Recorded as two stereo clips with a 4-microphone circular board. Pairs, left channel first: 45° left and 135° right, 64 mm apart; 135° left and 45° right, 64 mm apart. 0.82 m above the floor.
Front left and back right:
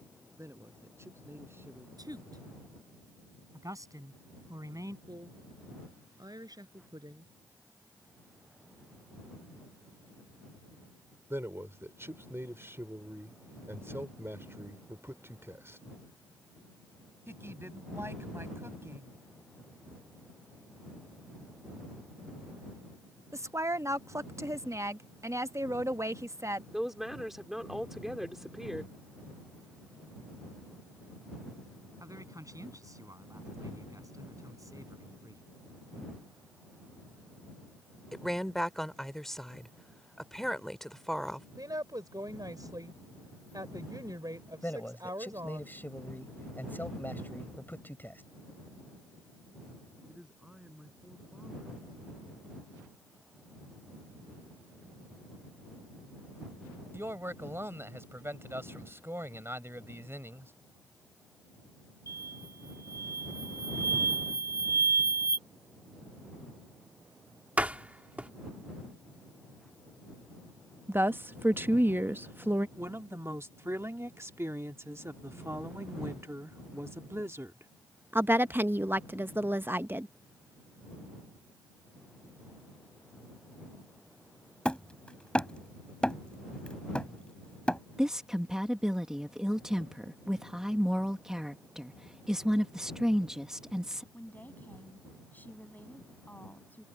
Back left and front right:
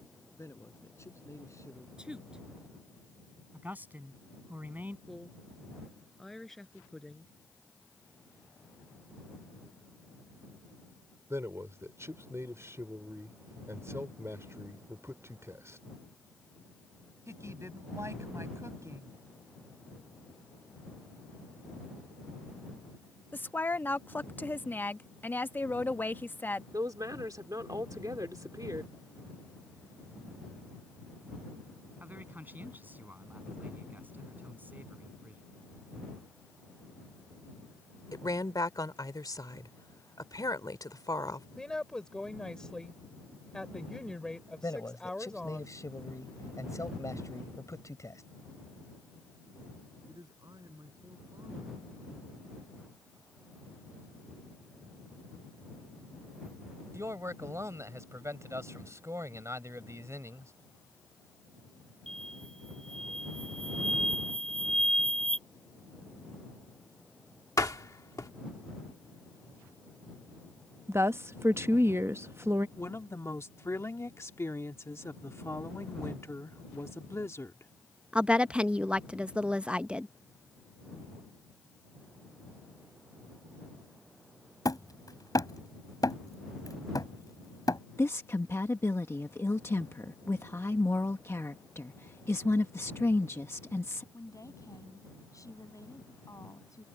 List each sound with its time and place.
0.4 s a man speaking: straight behind; by 1.9 s 170° left
2.0 s a woman speaking: 120° right
3.5 s a man speaking: 105° right
5.1 s a woman speaking: 140° right
11.3 s a man speaking: 85° right
17.3 s a woman speaking: 85° right
23.3 s a woman speaking: 170° right
26.7 s a woman speaking: 50° right
32.0 s a man speaking: 105° right
38.1 s a woman speaking: 130° left
41.6 s a woman speaking: 145° right
44.6 s a man speaking: 105° left
50.1 s a man speaking: 55° right
56.9 s a man speaking: 85° right
62.1 s an explosion: 55° left
67.6 s a door slam: 160° left
70.9 s a woman speaking: 85° right
72.8 s a woman speaking: straight behind
78.1 s a woman speaking: 105° right
84.7 s hammering: 120° left
88.0 s a woman speaking: 150° left
94.1 s a woman speaking: 105° left